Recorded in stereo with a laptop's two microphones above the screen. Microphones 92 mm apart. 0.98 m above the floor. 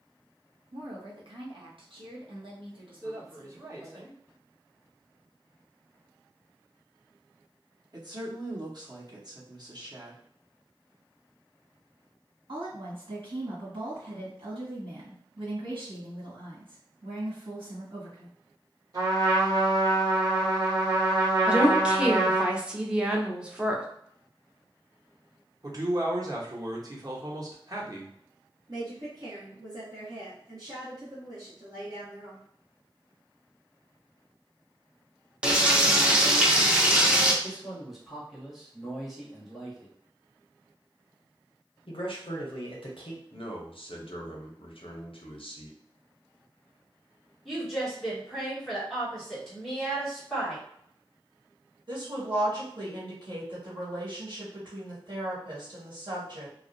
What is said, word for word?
Moreover, the kind act cheered and led me through despondency. Stood up for his rights, eh? It certainly looks like it, said Missus Shad. All at once there came up a bald-headed, elderly man with ingratiating little eyes, wearing a full summer overcoat. I don't care if I see the animals first. For two hours afterwards, he felt almost happy. Major Pitcairn was at their head and shouted to the militia to lay down their arms. This one was populous, noisy, and lighted. He brushed furtively at the cape. No, said Durham, returning to his seat. You've just been praying for the opposite to me out of spite. This would logically indicate that the relationship between the therapist and the subject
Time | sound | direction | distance
0.7 | a woman speaking | 65° right (ahead or behind) | 0.8 m
3.0 | a man speaking | 35° right (ahead or behind) | 1.0 m
7.9 | a woman speaking | 50° right (ahead or behind) | 0.8 m
12.5 | a woman speaking | 70° right (ahead or behind) | 1.6 m
18.9 | a trumpet | 40° right (ahead or behind) | 1.1 m
21.5 | a woman speaking | 10° right (ahead or behind) | 0.6 m
25.6 | a man speaking | 45° right (ahead or behind) | 0.9 m
28.7 | a woman speaking | 45° right (ahead or behind) | 0.9 m
35.4 | frying | 10° right (ahead or behind) | 0.6 m
37.4 | a man speaking | centre (ahead or behind) | 0.8 m
41.9 | a man speaking | 70° left (ahead or behind) | 0.8 m
43.3 | a man speaking | 75° left (ahead or behind) | 0.7 m
47.5 | a woman speaking | 5° left (ahead or behind) | 1.3 m
51.9 | a woman speaking | 60° right (ahead or behind) | 1.4 m